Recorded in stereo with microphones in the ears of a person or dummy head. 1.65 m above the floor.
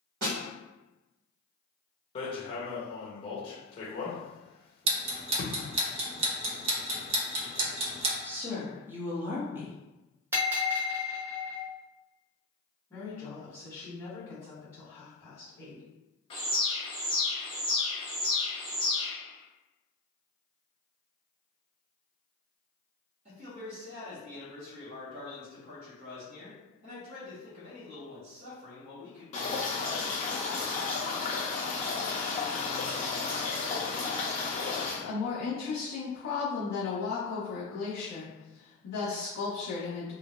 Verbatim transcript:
Sledgehammer on mulch, take one. Sir, you alarm me. Mary Jolliffe says she never gets up until half past eight. I feel very sad as the anniversary of our darling's departure draws near, and I dread to think of any little ones suffering while we could... A more interesting problem than a walk over a glacier, thus sculptured in a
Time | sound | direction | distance
0.2 | a snare drum | 55° right (ahead or behind) | 1.6 m
2.1 | hammering | 30° left (ahead or behind) | 1.1 m
4.9 | ticking | 35° right (ahead or behind) | 1.1 m
8.2 | a woman speaking | 15° right (ahead or behind) | 1.1 m
10.3 | a bell | 15° right (ahead or behind) | 0.8 m
12.9 | a woman speaking | 15° left (ahead or behind) | 1.0 m
16.3 | an alarm | 35° left (ahead or behind) | 0.8 m
23.2 | a man speaking | 40° right (ahead or behind) | 1.3 m
29.3 | dripping | 40° left (ahead or behind) | 0.7 m
35.0 | a woman speaking | 55° left (ahead or behind) | 1.3 m